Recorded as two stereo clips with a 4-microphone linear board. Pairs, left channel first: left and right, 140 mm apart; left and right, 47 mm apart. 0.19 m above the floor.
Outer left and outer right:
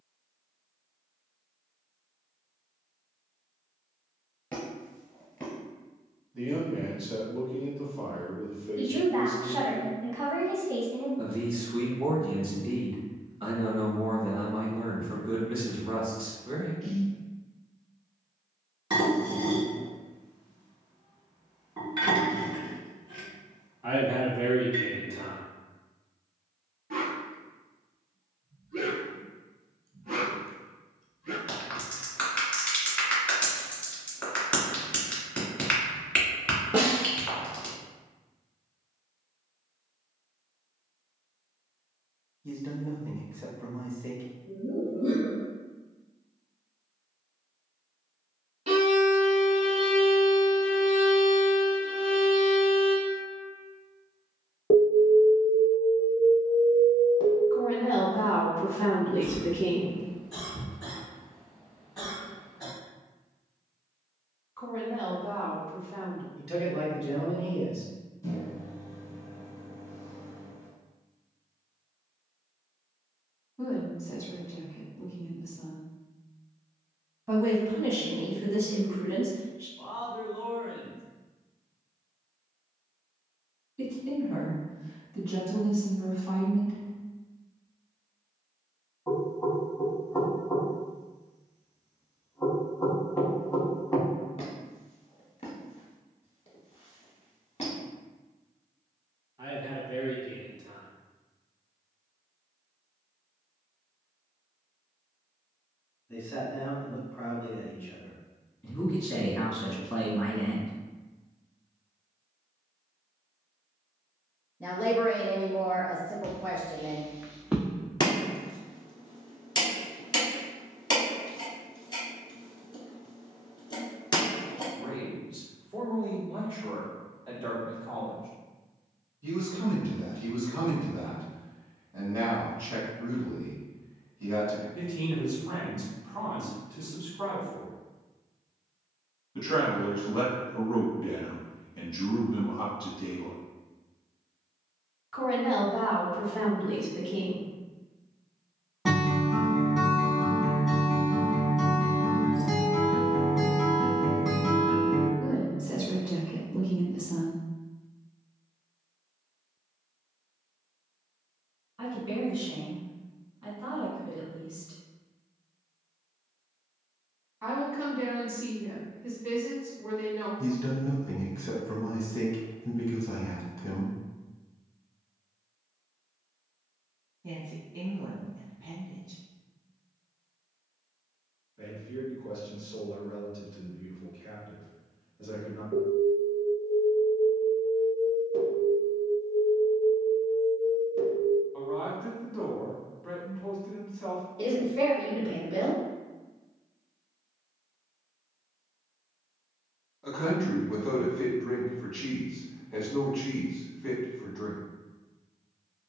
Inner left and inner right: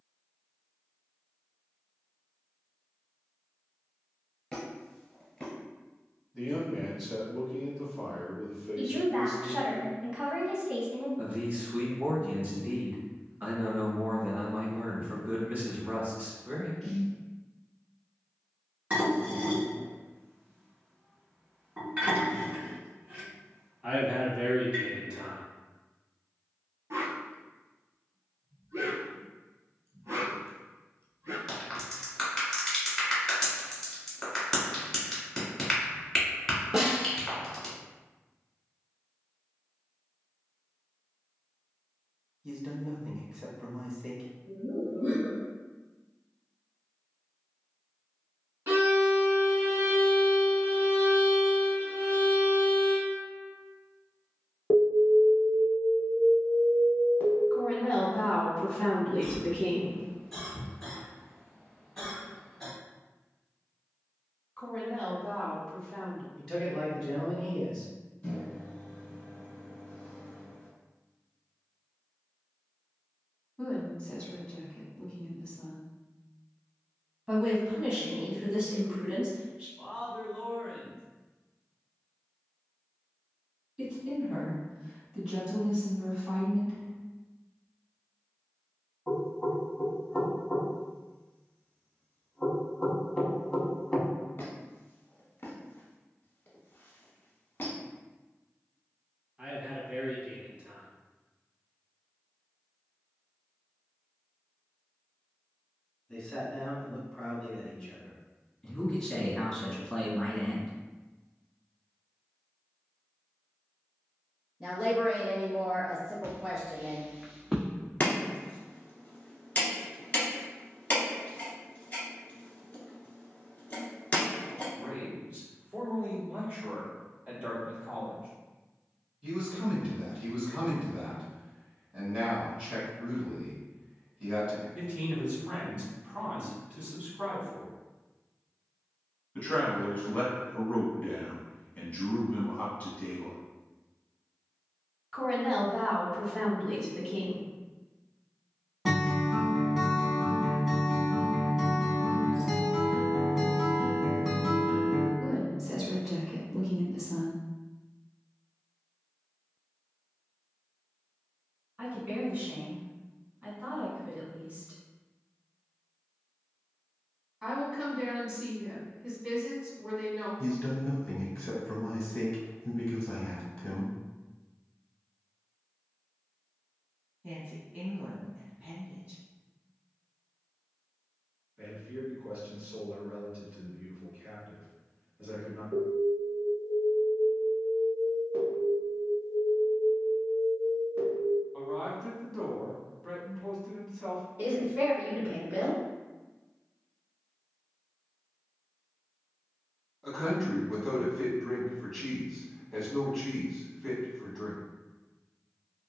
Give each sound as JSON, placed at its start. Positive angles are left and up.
{"t": 4.5, "sound": "a squeak", "side_deg": 10, "distance_m": 1.3}
{"t": 6.3, "sound": "a man speaking", "side_deg": -5, "distance_m": 1.0}
{"t": 8.8, "sound": "a woman speaking", "side_deg": -20, "distance_m": 1.0}
{"t": 11.2, "sound": "a man speaking", "side_deg": -40, "distance_m": 1.4}
{"t": 16.8, "sound": "a snare drum", "side_deg": 5, "distance_m": 1.1}
{"t": 18.9, "sound": "dishes clattering", "side_deg": -35, "distance_m": 1.2}
{"t": 23.8, "sound": "a man speaking", "side_deg": -20, "distance_m": 1.6}
{"t": 26.9, "sound": "a whoosh", "side_deg": -80, "distance_m": 0.5}
{"t": 31.5, "sound": "a crack", "side_deg": 10, "distance_m": 1.1}
{"t": 36.7, "sound": "a snare drum", "side_deg": -15, "distance_m": 1.0}
{"t": 42.4, "sound": "a man speaking", "side_deg": -15, "distance_m": 1.0}
{"t": 44.5, "sound": "laughter", "side_deg": -45, "distance_m": 1.7}
{"t": 48.7, "sound": "a violin", "side_deg": -55, "distance_m": 1.1}
{"t": 54.7, "sound": "an alarm", "side_deg": 35, "distance_m": 0.8}
{"t": 57.5, "sound": "a woman speaking", "side_deg": 15, "distance_m": 1.5}
{"t": 59.2, "sound": "a cough", "side_deg": 5, "distance_m": 1.8}
{"t": 64.6, "sound": "a woman speaking", "side_deg": 15, "distance_m": 1.5}
{"t": 66.4, "sound": "a man speaking", "side_deg": 0, "distance_m": 1.3}
{"t": 68.2, "sound": "a microwave", "side_deg": 25, "distance_m": 1.5}
{"t": 73.6, "sound": "a woman speaking", "side_deg": 20, "distance_m": 1.1}
{"t": 77.3, "sound": "a woman speaking", "side_deg": -20, "distance_m": 1.0}
{"t": 79.8, "sound": "a man speaking", "side_deg": 5, "distance_m": 1.3}
{"t": 83.8, "sound": "a woman speaking", "side_deg": -20, "distance_m": 1.4}
{"t": 89.1, "sound": "knocking", "side_deg": 20, "distance_m": 0.8}
{"t": 94.4, "sound": "a squeak", "side_deg": 50, "distance_m": 0.7}
{"t": 99.4, "sound": "a man speaking", "side_deg": -30, "distance_m": 1.1}
{"t": 106.1, "sound": "a man speaking", "side_deg": 15, "distance_m": 1.0}
{"t": 108.6, "sound": "a man speaking", "side_deg": 20, "distance_m": 1.5}
{"t": 114.6, "sound": "a woman speaking", "side_deg": -15, "distance_m": 1.0}
{"t": 116.2, "sound": "footsteps", "side_deg": -60, "distance_m": 0.5}
{"t": 118.0, "sound": "chopping", "side_deg": 30, "distance_m": 1.0}
{"t": 124.7, "sound": "a man speaking", "side_deg": -35, "distance_m": 1.8}
{"t": 129.2, "sound": "a man speaking", "side_deg": -20, "distance_m": 1.9}
{"t": 134.8, "sound": "a man speaking", "side_deg": -30, "distance_m": 1.9}
{"t": 139.3, "sound": "a man speaking", "side_deg": 30, "distance_m": 1.1}
{"t": 145.1, "sound": "a woman speaking", "side_deg": -5, "distance_m": 1.5}
{"t": 148.8, "sound": "a guitar", "side_deg": 0, "distance_m": 0.6}
{"t": 155.2, "sound": "a woman speaking", "side_deg": -5, "distance_m": 1.1}
{"t": 161.8, "sound": "a woman speaking", "side_deg": -35, "distance_m": 1.8}
{"t": 167.4, "sound": "a woman speaking", "side_deg": -15, "distance_m": 1.1}
{"t": 170.4, "sound": "a man speaking", "side_deg": 20, "distance_m": 1.2}
{"t": 177.2, "sound": "a woman speaking", "side_deg": -25, "distance_m": 1.1}
{"t": 181.6, "sound": "a man speaking", "side_deg": -35, "distance_m": 1.9}
{"t": 185.7, "sound": "an alarm", "side_deg": -45, "distance_m": 1.6}
{"t": 191.5, "sound": "a man speaking", "side_deg": 5, "distance_m": 1.0}
{"t": 194.4, "sound": "a woman speaking", "side_deg": -40, "distance_m": 1.6}
{"t": 200.0, "sound": "a man speaking", "side_deg": 5, "distance_m": 1.0}